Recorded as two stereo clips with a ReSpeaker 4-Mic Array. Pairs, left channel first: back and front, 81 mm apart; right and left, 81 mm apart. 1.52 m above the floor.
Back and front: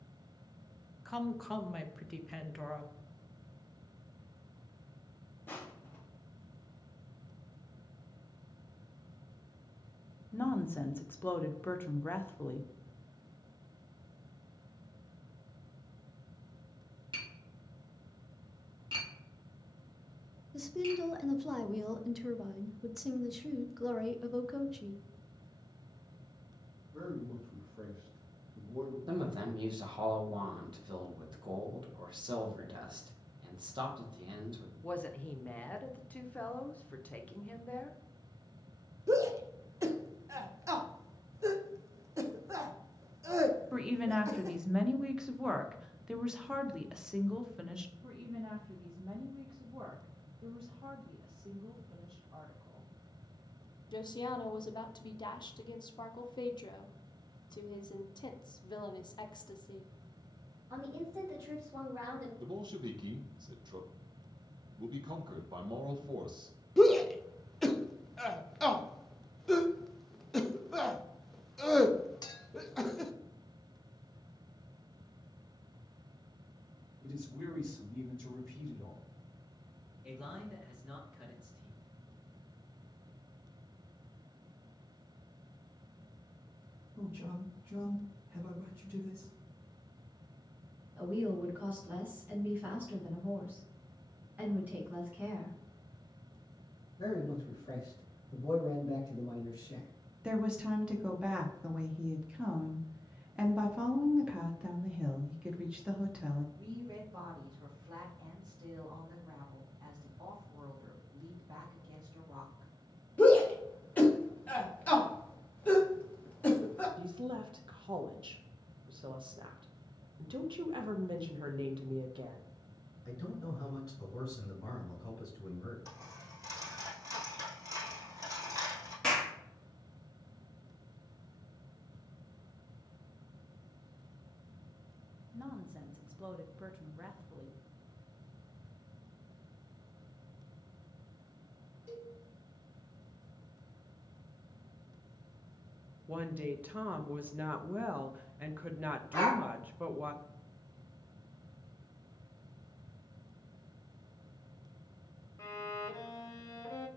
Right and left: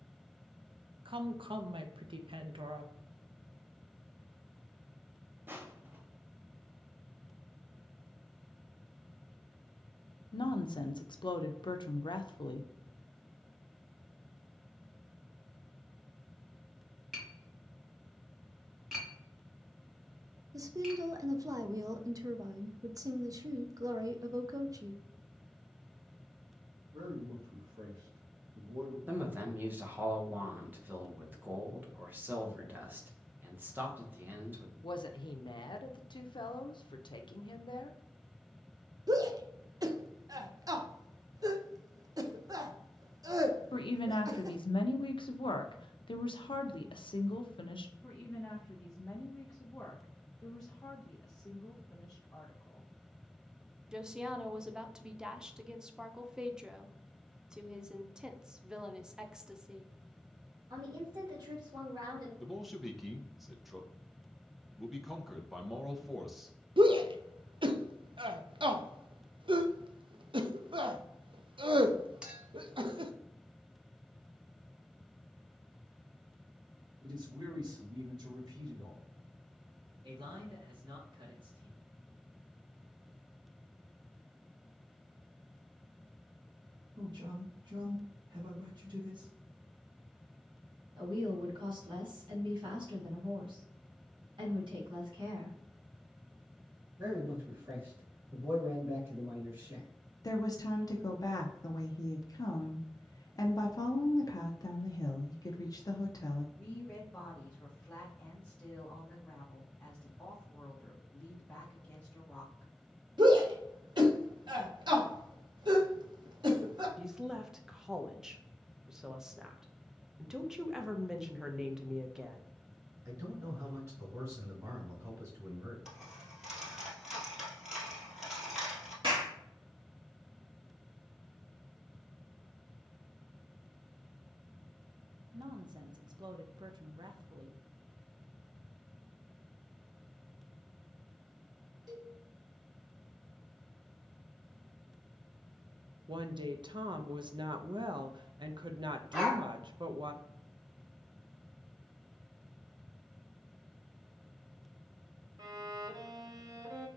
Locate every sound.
1.1 s a woman speaking: 90° left, 0.6 m
5.5 s crushing: 130° left, 0.6 m
10.3 s a woman speaking: 115° right, 0.5 m
17.1 s tapping: 5° left, 2 m
20.5 s a woman speaking: 85° left, 0.5 m
26.9 s a man speaking: 75° left, 1.0 m
29.1 s a man speaking: 20° left, 1.0 m
34.8 s a woman speaking: 110° right, 0.6 m
39.1 s a shout: 50° left, 0.6 m
43.7 s a woman speaking: 80° right, 0.6 m
48.0 s a woman speaking: 10° right, 0.7 m
53.9 s a woman speaking: 170° left, 0.6 m
60.7 s a woman speaking: 55° left, 2 m
62.4 s a man speaking: straight ahead, 0.8 m
66.8 s a shout: 90° left, 0.6 m
72.2 s a clink: 165° left, 0.7 m
77.0 s a man speaking: 70° left, 2 m
80.0 s a man speaking: 80° left, 1.8 m
87.0 s a man speaking: 65° left, 1.6 m
91.0 s a woman speaking: 70° left, 1.7 m
97.0 s a man speaking: 145° left, 2 m
100.2 s a woman speaking: 75° right, 0.6 m
106.5 s a woman speaking: 15° right, 1.0 m
113.2 s a shout: 110° left, 1.2 m
117.0 s a woman speaking: 5° left, 0.7 m
123.0 s a man speaking: 140° left, 2.0 m
125.8 s a dropped coin: 5° left, 1.9 m
129.0 s a clap: 95° left, 1.9 m
135.3 s a woman speaking: 70° left, 0.6 m
141.9 s a cowbell: 60° left, 2 m
146.1 s a woman speaking: 70° left, 0.5 m
149.1 s a dog barking: 165° left, 1.4 m
155.4 s a violin: 130° left, 0.6 m